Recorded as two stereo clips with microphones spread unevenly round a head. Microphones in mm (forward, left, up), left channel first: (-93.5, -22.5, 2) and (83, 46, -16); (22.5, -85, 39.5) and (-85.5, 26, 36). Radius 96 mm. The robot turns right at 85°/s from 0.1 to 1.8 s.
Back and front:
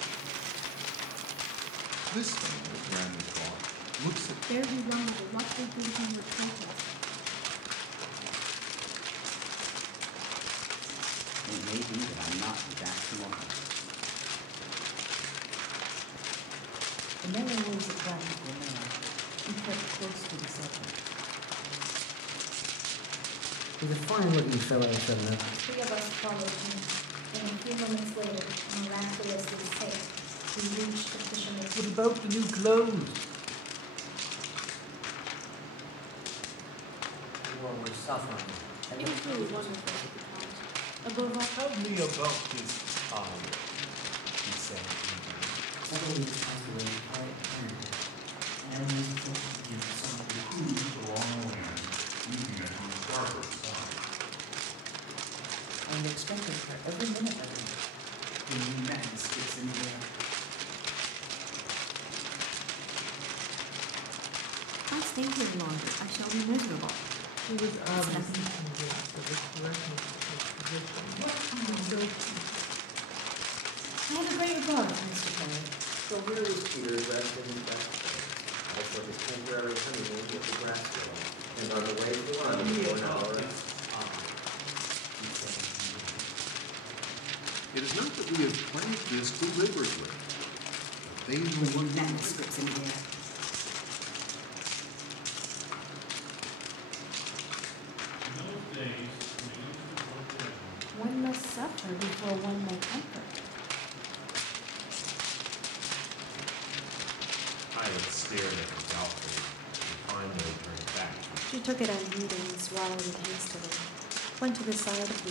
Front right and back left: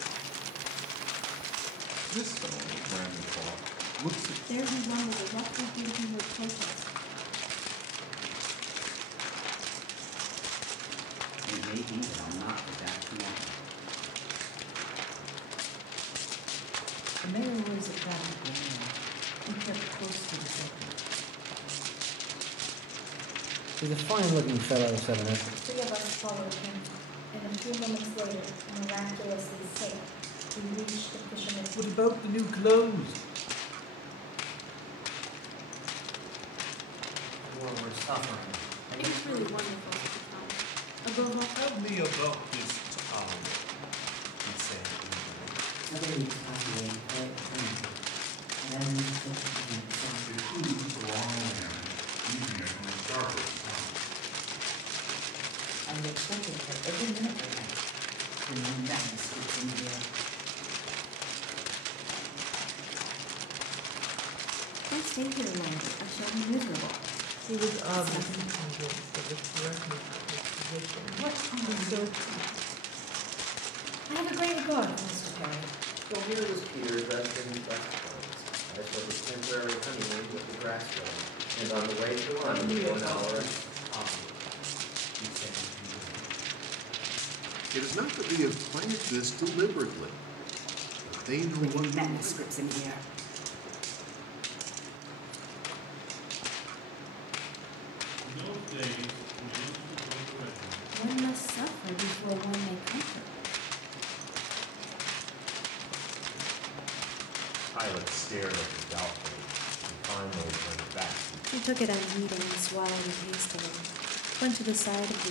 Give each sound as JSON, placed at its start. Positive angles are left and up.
{"t": 2.1, "sound": "a man speaking", "azimuth_deg": 60, "distance_m": 0.8}
{"t": 4.5, "sound": "a woman speaking", "azimuth_deg": 0, "distance_m": 0.5}
{"t": 11.5, "sound": "a man speaking", "azimuth_deg": 95, "distance_m": 0.7}
{"t": 17.2, "sound": "a woman speaking", "azimuth_deg": -55, "distance_m": 0.8}
{"t": 23.8, "sound": "a man speaking", "azimuth_deg": -175, "distance_m": 0.7}
{"t": 25.5, "sound": "a woman speaking", "azimuth_deg": 30, "distance_m": 2.0}
{"t": 31.8, "sound": "a man speaking", "azimuth_deg": -60, "distance_m": 0.7}
{"t": 37.3, "sound": "a man speaking", "azimuth_deg": 125, "distance_m": 2.0}
{"t": 39.0, "sound": "a woman speaking", "azimuth_deg": -45, "distance_m": 0.7}
{"t": 41.6, "sound": "a man speaking", "azimuth_deg": -55, "distance_m": 0.8}
{"t": 45.9, "sound": "a man speaking", "azimuth_deg": 25, "distance_m": 4.5}
{"t": 50.3, "sound": "a man speaking", "azimuth_deg": 45, "distance_m": 3.5}
{"t": 55.9, "sound": "a woman speaking", "azimuth_deg": 40, "distance_m": 1.1}
{"t": 58.5, "sound": "a man speaking", "azimuth_deg": 55, "distance_m": 1.8}
{"t": 64.9, "sound": "a woman speaking", "azimuth_deg": 5, "distance_m": 0.7}
{"t": 67.5, "sound": "a woman speaking", "azimuth_deg": -175, "distance_m": 0.7}
{"t": 71.2, "sound": "a woman speaking", "azimuth_deg": 145, "distance_m": 2.5}
{"t": 74.1, "sound": "a woman speaking", "azimuth_deg": 85, "distance_m": 1.7}
{"t": 76.1, "sound": "a man speaking", "azimuth_deg": 80, "distance_m": 1.8}
{"t": 82.4, "sound": "a man speaking", "azimuth_deg": 50, "distance_m": 1.7}
{"t": 87.7, "sound": "a man speaking", "azimuth_deg": 160, "distance_m": 0.7}
{"t": 91.6, "sound": "a man speaking", "azimuth_deg": 160, "distance_m": 0.7}
{"t": 98.2, "sound": "a man speaking", "azimuth_deg": 150, "distance_m": 5.0}
{"t": 100.9, "sound": "a woman speaking", "azimuth_deg": -65, "distance_m": 0.8}
{"t": 107.7, "sound": "a man speaking", "azimuth_deg": 55, "distance_m": 1.2}
{"t": 111.5, "sound": "a woman speaking", "azimuth_deg": -70, "distance_m": 0.5}